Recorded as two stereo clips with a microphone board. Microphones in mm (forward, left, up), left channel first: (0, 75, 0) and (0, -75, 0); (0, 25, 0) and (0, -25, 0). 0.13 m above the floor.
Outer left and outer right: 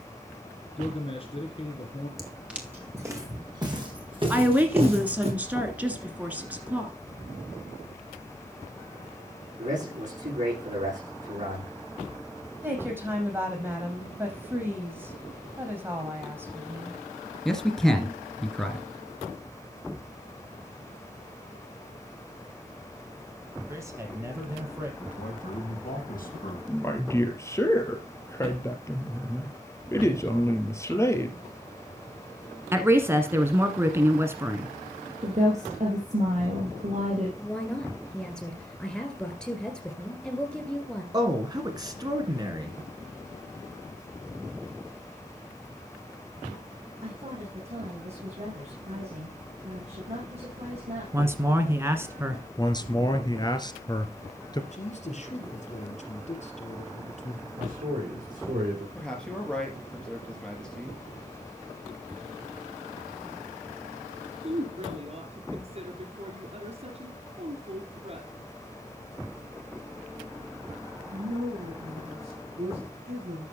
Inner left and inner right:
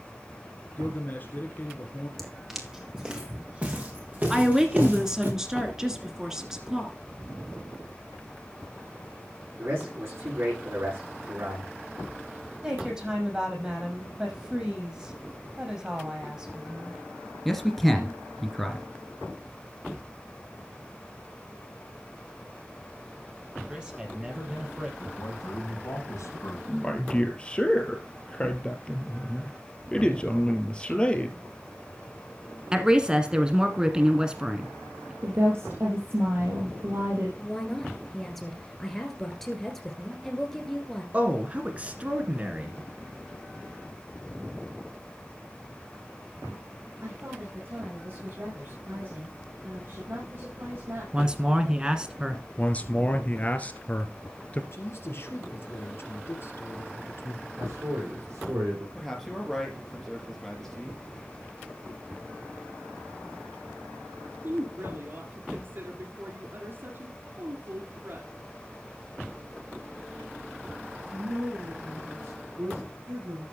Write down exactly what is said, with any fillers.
I awakened with a sudden start just before six o'clock. The risk was too great for the rest to run. Take your time about it, madam, but freeze. That is all I ask of you. Yes, we can, he cried. Chris had never been afraid of My dear sir, cried Doctor Mortimer, it is only the slave. At recess, there was more grouping and whispering. The ghost of a smile glided. Why not? He answered. I have brought two heads with me, and will give you one. Oh, how extraordinary. I thought at the time this was rather surprising, and I should not be surprised now. Once more he asked her. Once more he asked her. The story is the story. Perhaps you are right, observed His Majesty. You really ought to consider before you utter such a awful threat. No one is ever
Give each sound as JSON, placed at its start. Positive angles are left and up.
{"t": 0.8, "sound": "a man speaking", "side_deg": 40, "distance_m": 1.5}
{"t": 2.2, "sound": "footsteps", "side_deg": 0, "distance_m": 3.0}
{"t": 4.3, "sound": "a woman speaking", "side_deg": -10, "distance_m": 1.5}
{"t": 9.6, "sound": "a man speaking", "side_deg": -55, "distance_m": 8.5}
{"t": 12.6, "sound": "a woman speaking", "side_deg": -15, "distance_m": 4.5}
{"t": 17.4, "sound": "a man speaking", "side_deg": 5, "distance_m": 2.0}
{"t": 23.7, "sound": "a man speaking", "side_deg": -20, "distance_m": 3.5}
{"t": 25.0, "sound": "a man speaking", "side_deg": 75, "distance_m": 5.0}
{"t": 26.7, "sound": "a man speaking", "side_deg": 20, "distance_m": 2.5}
{"t": 32.7, "sound": "a woman speaking", "side_deg": -15, "distance_m": 1.1}
{"t": 35.2, "sound": "a woman speaking", "side_deg": -50, "distance_m": 3.0}
{"t": 37.4, "sound": "a woman speaking", "side_deg": 5, "distance_m": 1.8}
{"t": 41.1, "sound": "a man speaking", "side_deg": -25, "distance_m": 1.8}
{"t": 47.0, "sound": "a woman speaking", "side_deg": -45, "distance_m": 5.5}
{"t": 51.1, "sound": "a man speaking", "side_deg": -15, "distance_m": 1.3}
{"t": 52.6, "sound": "a man speaking", "side_deg": 30, "distance_m": 1.6}
{"t": 54.7, "sound": "a man speaking", "side_deg": 50, "distance_m": 3.0}
{"t": 57.6, "sound": "a man speaking", "side_deg": -60, "distance_m": 6.0}
{"t": 59.0, "sound": "a man speaking", "side_deg": 5, "distance_m": 3.5}
{"t": 64.4, "sound": "a woman speaking", "side_deg": -45, "distance_m": 1.8}
{"t": 71.1, "sound": "a woman speaking", "side_deg": -45, "distance_m": 6.5}